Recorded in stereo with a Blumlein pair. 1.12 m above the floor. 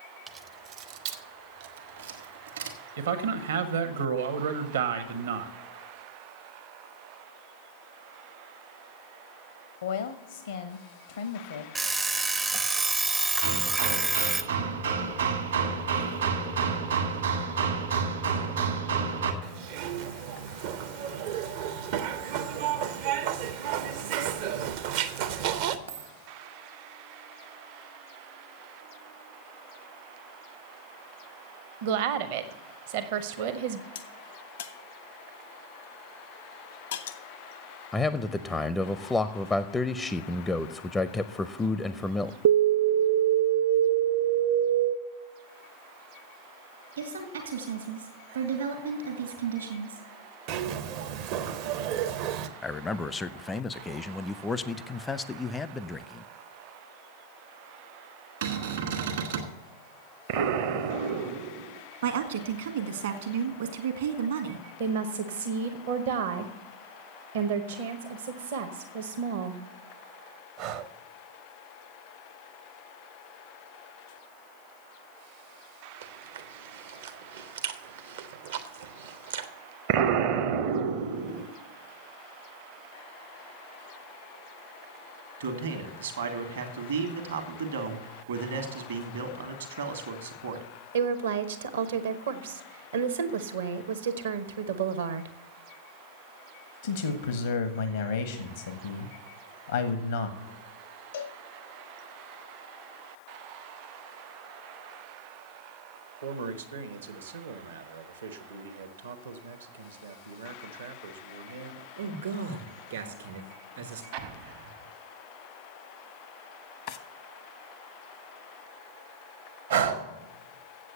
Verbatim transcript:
If I cannot have that girl, I would rather die than not. Oil, skin, trim the fib. Glad of it, said Hurstwood, his... I happened at the time to have a flock of about thirty sheep and goats, which I kept for food and for milk. Give some exercises for development of these conditions. I remember a certain famous occasion when you forced me to confess that you had been drinking. My object in coming this afternoon was to repay the money. They must succeed or die, and their chance of success was small. To obtain it, the spider would have to leave the top of the dome where the nest is being built on its trellis-work support. They were obliged to alter their course, and the simplest way was to turn through the boulevard. Since you would preserve my narration, said he, I would not. Former experience in a similar matter of a fisher booty had taught those Mexicans that the American trappers were men. Oh God, gasped Kenneth, as a...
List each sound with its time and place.
0.3 s keys jangling: 15° right, 0.5 m; by 2.8 s 70° right, 1.6 m
3.0 s a man speaking: 65° right, 1.1 m
9.8 s a woman speaking: 70° left, 0.9 m
11.8 s an alarm clock: 15° right, 0.5 m
13.4 s hammering: 65° right, 1.5 m
19.4 s a zipper: 50° right, 0.6 m
25.9 s a dropped coin: 65° right, 1.3 m
31.8 s a woman speaking: 50° right, 0.8 m
34.0 s a crack: 60° left, 0.8 m
37.9 s a man speaking: 10° left, 0.5 m
42.5 s an alarm: 55° right, 1.3 m
47.0 s a woman speaking: 65° right, 1.9 m
50.5 s a zipper: 45° right, 0.7 m
52.6 s a man speaking: 10° left, 0.6 m
58.4 s a cupboard door: 55° right, 1.3 m
60.3 s an explosion: 50° right, 0.8 m
62.0 s a woman speaking: 60° right, 1.4 m
64.8 s a woman speaking: 55° right, 0.8 m
70.6 s breathing: 40° right, 0.7 m
76.0 s chewing: 60° right, 0.7 m
79.9 s an explosion: 45° right, 0.8 m
85.4 s a man speaking: 65° right, 1.5 m
90.9 s a woman speaking: 65° right, 0.9 m
96.8 s a man speaking: 70° left, 0.9 m
101.1 s a cowbell: 65° left, 0.9 m
106.2 s a man speaking: 70° right, 1.0 m
112.0 s a man speaking: 60° right, 1.7 m
114.1 s an explosion: 50° right, 0.9 m
116.9 s a drawer: 45° left, 0.8 m
119.7 s breathing: 65° right, 1.1 m